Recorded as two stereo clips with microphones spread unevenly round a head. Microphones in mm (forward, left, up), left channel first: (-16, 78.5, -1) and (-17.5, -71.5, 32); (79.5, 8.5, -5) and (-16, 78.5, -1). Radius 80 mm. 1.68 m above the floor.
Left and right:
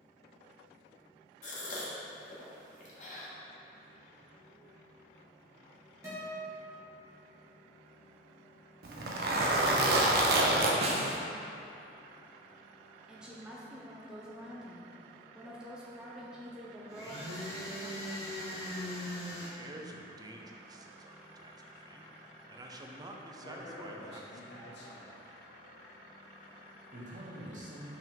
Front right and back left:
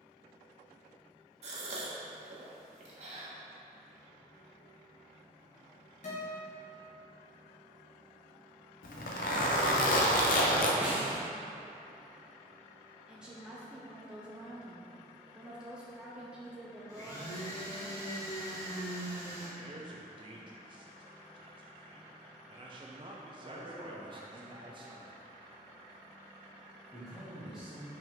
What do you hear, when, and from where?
1.4 s a gasp: 135° left, 1.3 m
6.0 s a guitar: 20° right, 1.8 m
8.8 s a zipper: 55° right, 0.6 m
10.8 s a snare drum: 135° right, 0.6 m
13.1 s a woman speaking: 145° right, 0.5 m
16.9 s a blender: 15° left, 1.8 m
19.6 s a man speaking: 155° right, 0.6 m
23.4 s a man speaking: 100° left, 1.2 m
26.9 s a man speaking: 130° right, 1.2 m